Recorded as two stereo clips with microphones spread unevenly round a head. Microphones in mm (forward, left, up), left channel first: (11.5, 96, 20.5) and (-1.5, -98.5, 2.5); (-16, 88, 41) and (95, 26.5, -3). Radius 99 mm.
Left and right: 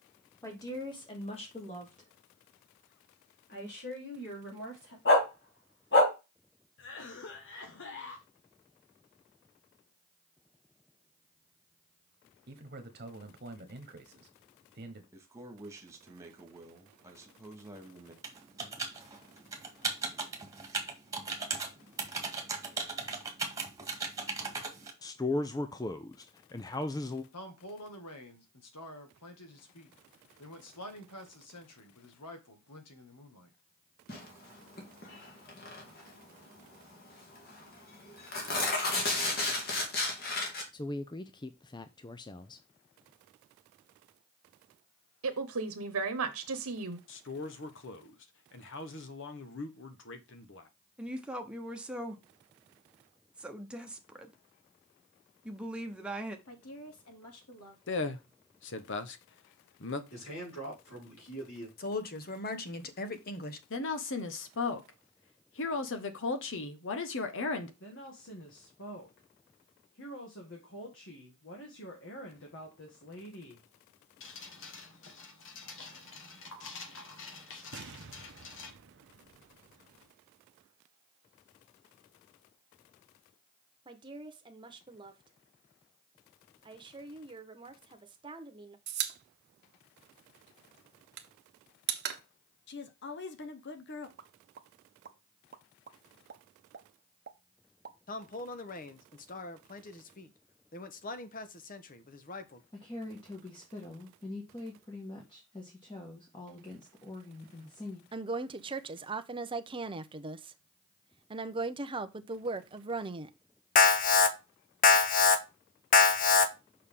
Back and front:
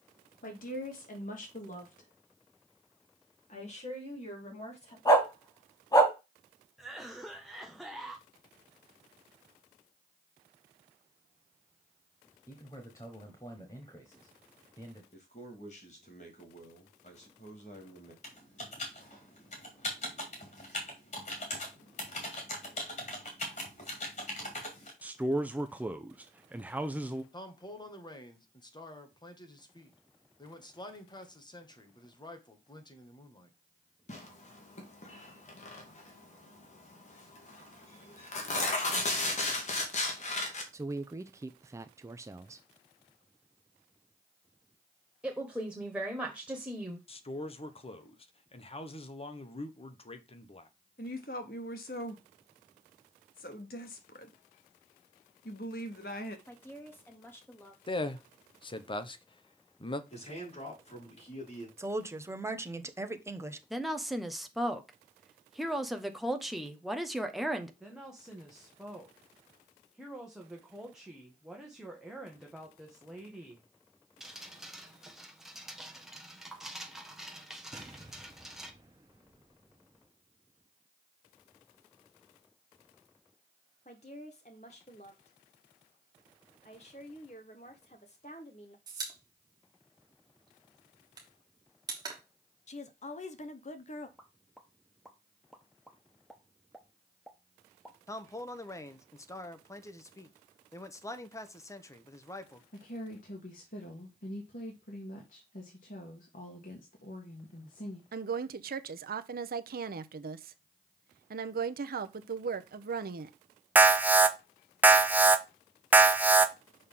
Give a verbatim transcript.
My dearest and much beloved, I assure you your remarks have... Even where the total employment increases, the end of... If Gore wishes to make a will, I suppose I am the... Stores were closed, and houses... Tom pulled on the reins, and Starr planted his feet. They went sliding past the sentry, with his rifle glinting in the moonlight. So we agreed to keep the fact to ourselves. It will please me very much to see you. Stores were closed, and houses along the route were draped in black. And you thought we were so... so desperate. You believed that I had... My dearest and much beloved... There, said Busk. M His hand dropped from the key of the... Soldiers were marching into every English. Then Alcinous spoke. Heroes of the Colchi, what is your errand? Then Alcinous spoke. Heroes of the Colchi, what is your errand about this lady? My dearest and much beloved, I assure you your remarks have astounded me. She has always been a good girl. Tom pulled on the reins, and Starr planted his feet. They went sliding past the sentry with his rifle. I carried Toby's fiddle, and he played pretty much as he chose, all against the organ and the singing. I'm going to church as often as I can after this, and I'm going to help with the work of running it.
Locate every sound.
0.4 s a woman speaking: 160° left, 2.5 m; by 5.0 s 115° left, 4 m
5.0 s a dog barking: 105° left, 3 m
6.8 s a cough: 65° left, 0.9 m
12.5 s a man speaking: 140° right, 1.2 m
15.1 s a man speaking: 170° right, 1.8 m
18.2 s typing on a keyboard: 170° right, 1.7 m
25.0 s a man speaking: 80° left, 0.5 m
27.3 s a man speaking: 95° left, 2 m
34.1 s tearing paper: 130° left, 2.5 m
40.7 s a man speaking: 55° left, 0.5 m
45.2 s a woman speaking: 115° right, 1.1 m
47.1 s a man speaking: 115° left, 1.2 m
51.0 s a woman speaking: straight behind, 1.1 m
56.5 s a woman speaking: 80° left, 2.5 m
57.9 s a man speaking: 110° left, 0.9 m
60.1 s a man speaking: 115° left, 5.5 m
61.8 s a woman speaking: 40° left, 1.2 m
63.7 s a woman speaking: 65° left, 1.0 m
67.8 s a woman speaking: 60° left, 1.9 m
74.2 s dripping: 60° left, 1.7 m
77.7 s an explosion: 110° right, 0.8 m
83.8 s a woman speaking: 165° right, 1.2 m
88.9 s a pop: 110° right, 1.0 m
92.7 s a woman speaking: 120° left, 1.1 m
94.2 s a pop: 130° right, 0.8 m
98.1 s a man speaking: 115° left, 0.9 m
102.7 s a woman speaking: 155° left, 1.7 m
108.1 s a woman speaking: 25° right, 0.7 m
113.8 s an alarm: 60° left, 0.8 m